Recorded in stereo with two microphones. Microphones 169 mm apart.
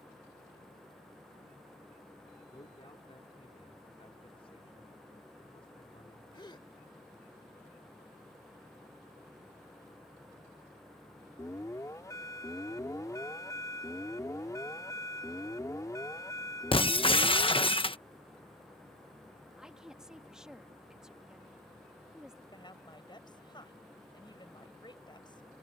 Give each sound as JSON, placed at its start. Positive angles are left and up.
{"t": 2.5, "sound": "a man speaking", "side_deg": 35}
{"t": 6.3, "sound": "a gasp", "side_deg": 30}
{"t": 11.4, "sound": "an alarm", "side_deg": 20}
{"t": 16.7, "sound": "breaking glass", "side_deg": 30}
{"t": 19.6, "sound": "a woman speaking", "side_deg": -5}
{"t": 22.5, "sound": "a woman speaking", "side_deg": 25}